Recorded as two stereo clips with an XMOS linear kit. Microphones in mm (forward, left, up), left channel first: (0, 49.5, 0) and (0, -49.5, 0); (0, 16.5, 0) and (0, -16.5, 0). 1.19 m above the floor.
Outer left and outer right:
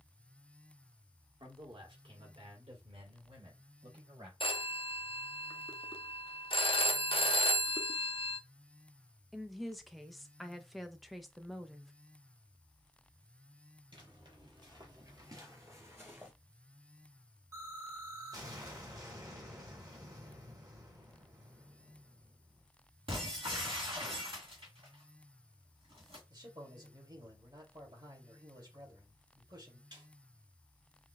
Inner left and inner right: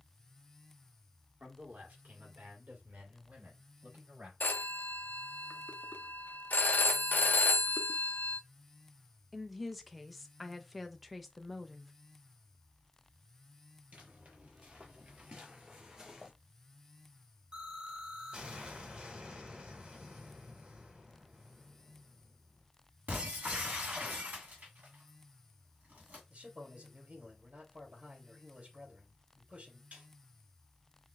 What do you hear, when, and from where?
1.4 s a man speaking: 60° right (ahead or behind), 1.4 m; by 4.3 s 65° right (ahead or behind), 3 m
4.4 s a phone ringing: 65° left (ahead or behind), 0.5 m
9.3 s a woman speaking: centre (ahead or behind), 0.5 m
13.9 s footsteps: 55° right (ahead or behind), 1.9 m; by 16.3 s 15° right (ahead or behind), 1.3 m
17.5 s an explosion: 35° right (ahead or behind), 1.4 m
23.1 s breaking glass: 65° right (ahead or behind), 2 m
26.3 s a man speaking: 50° right (ahead or behind), 3 m
29.9 s a snare drum: 55° right (ahead or behind), 3.5 m